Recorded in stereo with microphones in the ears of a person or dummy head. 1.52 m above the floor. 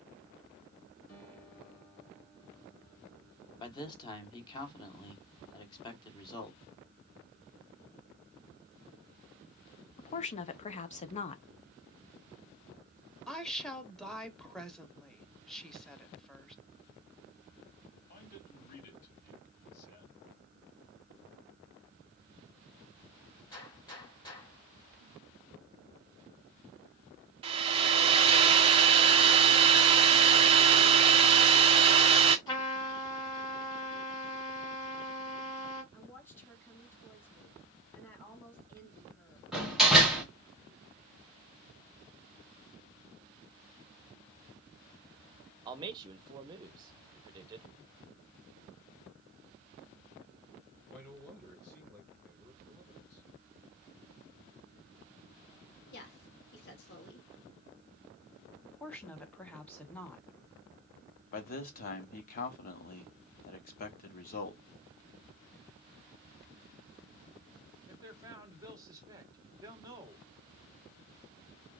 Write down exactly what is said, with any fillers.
By this time he confidently had expected result. A portion of it perhaps had not. "I shall die presently," she said at first. "I didn't read it to you," he said. I watched her coming towards me, and I almost envied her. "I'll mate you in four moves," he predicted. "I no wonder. It seemed like there were preliminaries." "Yes," he said slowly. A portion of it perhaps had not. By this time he confidently had expected result. "If they're found, they'll suspect. They'll know."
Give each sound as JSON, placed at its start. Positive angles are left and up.
{"t": 1.1, "sound": "a guitar", "side_deg": 15, "distance_m": 3.5}
{"t": 3.6, "sound": "a man speaking", "side_deg": 25, "distance_m": 1.2}
{"t": 10.0, "sound": "a woman speaking", "side_deg": 35, "distance_m": 0.6}
{"t": 13.3, "sound": "a woman speaking", "side_deg": 0, "distance_m": 0.9}
{"t": 18.1, "sound": "a man speaking", "side_deg": 45, "distance_m": 3.0}
{"t": 23.5, "sound": "a gunshot", "side_deg": 25, "distance_m": 1.5}
{"t": 27.4, "sound": "a hair dryer", "side_deg": -30, "distance_m": 0.6}
{"t": 32.5, "sound": "a trumpet", "side_deg": 25, "distance_m": 4.0}
{"t": 35.9, "sound": "a woman speaking", "side_deg": 15, "distance_m": 2.0}
{"t": 39.5, "sound": "a door slam", "side_deg": -5, "distance_m": 1.0}
{"t": 45.6, "sound": "a man speaking", "side_deg": -30, "distance_m": 0.7}
{"t": 50.9, "sound": "a man speaking", "side_deg": 5, "distance_m": 1.7}
{"t": 55.9, "sound": "a woman speaking", "side_deg": 55, "distance_m": 1.3}
{"t": 58.6, "sound": "a woman speaking", "side_deg": 10, "distance_m": 0.9}
{"t": 61.3, "sound": "a man speaking", "side_deg": 45, "distance_m": 1.0}
{"t": 67.9, "sound": "a man speaking", "side_deg": -20, "distance_m": 1.4}